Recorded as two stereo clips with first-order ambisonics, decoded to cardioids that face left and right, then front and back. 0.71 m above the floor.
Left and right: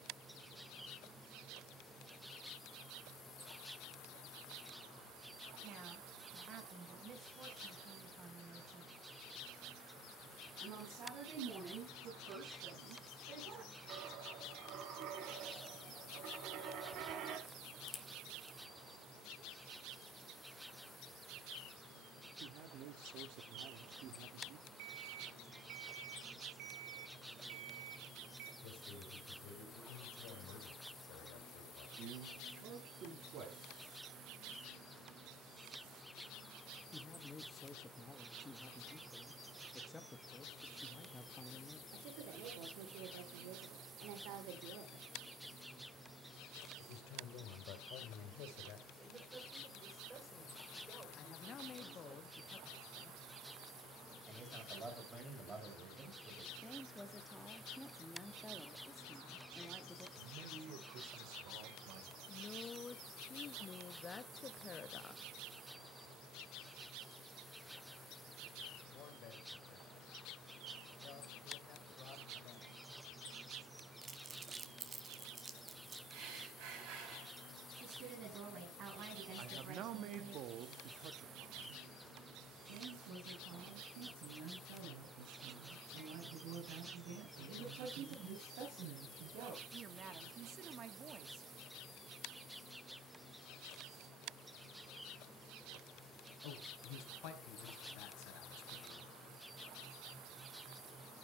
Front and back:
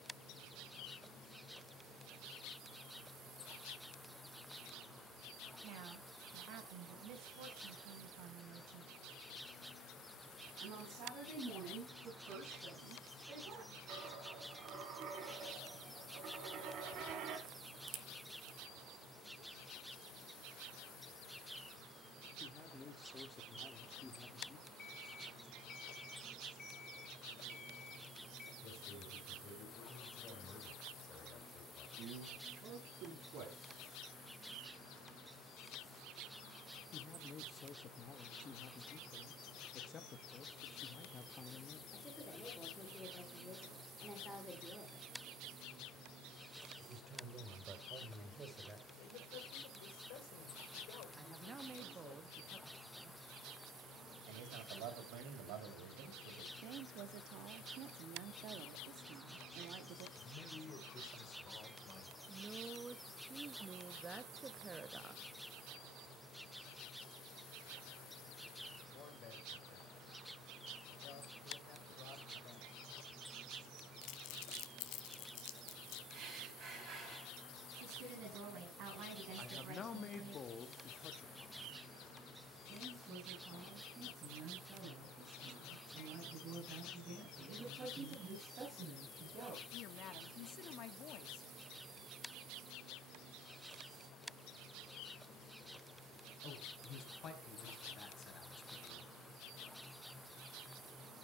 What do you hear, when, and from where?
5.6 s a woman speaking: 155° right, 3.5 m
10.6 s a woman speaking: 135° right, 6.5 m
13.9 s a dropped coin: 135° right, 2 m
17.5 s a crack: 150° left, 1.3 m
22.4 s a man speaking: 70° right, 1.7 m
24.8 s an alarm clock: 70° right, 1.1 m
28.6 s a man speaking: 65° left, 5 m
32.0 s a man speaking: 145° right, 7.5 m
36.9 s a man speaking: 25° left, 1.0 m
41.9 s a woman speaking: 85° right, 3 m
46.8 s a man speaking: 115° left, 2.5 m
48.9 s a woman speaking: 15° right, 3.5 m
51.1 s a man speaking: 125° left, 0.8 m
54.3 s a man speaking: 165° right, 3.5 m
56.6 s a woman speaking: 175° left, 1.3 m
60.2 s a man speaking: 65° right, 2.5 m
62.3 s a woman speaking: 125° left, 0.5 m
68.9 s a man speaking: 45° left, 3.5 m
74.0 s crumpling: 20° right, 1.3 m
76.1 s breathing: 120° right, 5.5 m
77.8 s a woman speaking: 150° right, 8 m
79.4 s a man speaking: 60° right, 0.8 m
82.7 s a woman speaking: 105° right, 6 m
87.4 s a woman speaking: 115° right, 4 m
89.7 s a woman speaking: 35° right, 1.3 m
96.4 s a man speaking: 55° left, 4 m